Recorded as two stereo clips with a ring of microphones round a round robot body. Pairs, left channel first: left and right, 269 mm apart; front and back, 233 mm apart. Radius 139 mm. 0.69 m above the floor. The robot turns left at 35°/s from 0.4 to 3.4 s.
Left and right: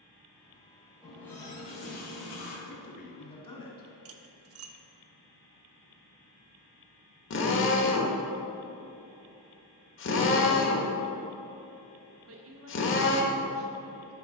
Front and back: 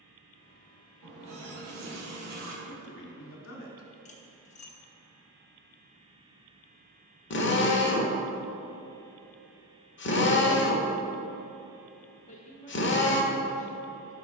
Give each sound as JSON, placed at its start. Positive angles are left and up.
{"t": 1.0, "sound": "a running tap", "azimuth_deg": 180, "distance_m": 2.5}
{"t": 2.6, "sound": "a man speaking", "azimuth_deg": 45, "distance_m": 1.8}
{"t": 4.0, "sound": "cutlery clinking", "azimuth_deg": -60, "distance_m": 0.7}
{"t": 7.3, "sound": "a drill", "azimuth_deg": 40, "distance_m": 1.1}
{"t": 12.2, "sound": "a woman speaking", "azimuth_deg": -60, "distance_m": 1.0}